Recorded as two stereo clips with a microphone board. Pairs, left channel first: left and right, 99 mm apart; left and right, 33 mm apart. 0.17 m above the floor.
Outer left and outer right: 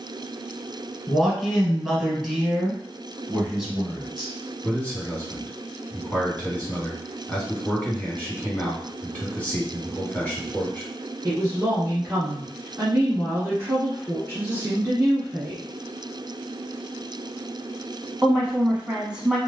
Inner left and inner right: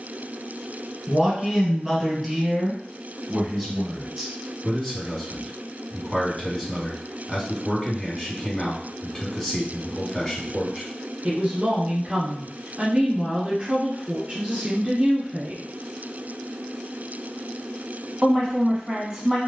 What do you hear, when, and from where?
1.1 s a man speaking: 5° right (ahead or behind), 1.6 m
4.6 s a man speaking: 15° left (ahead or behind), 1.6 m
11.2 s a woman speaking: 30° right (ahead or behind), 1.9 m
18.2 s a woman speaking: 10° right (ahead or behind), 1.1 m